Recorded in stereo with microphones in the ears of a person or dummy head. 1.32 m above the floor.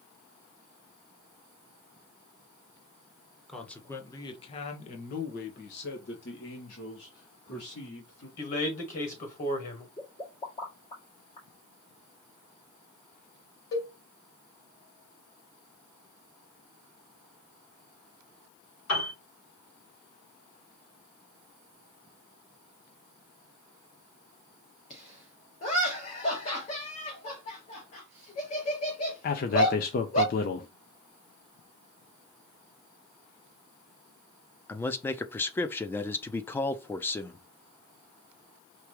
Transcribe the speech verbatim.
Consequently, it can in no way be said that the angels perceive through... He laid the case before him. After that, they spoke but little. I must make a prescription that is to be called for soon.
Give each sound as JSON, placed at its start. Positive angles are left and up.
{"t": 3.5, "sound": "a man speaking", "side_deg": 5, "distance_m": 1.5}
{"t": 8.4, "sound": "a man speaking", "side_deg": 45, "distance_m": 1.7}
{"t": 10.0, "sound": "a pop", "side_deg": 30, "distance_m": 2.0}
{"t": 13.7, "sound": "a cowbell", "side_deg": 55, "distance_m": 3.0}
{"t": 18.9, "sound": "a piano", "side_deg": 90, "distance_m": 3.5}
{"t": 24.9, "sound": "laughter", "side_deg": 45, "distance_m": 3.0}
{"t": 29.2, "sound": "a man speaking", "side_deg": 50, "distance_m": 0.6}
{"t": 34.7, "sound": "a man speaking", "side_deg": 15, "distance_m": 0.5}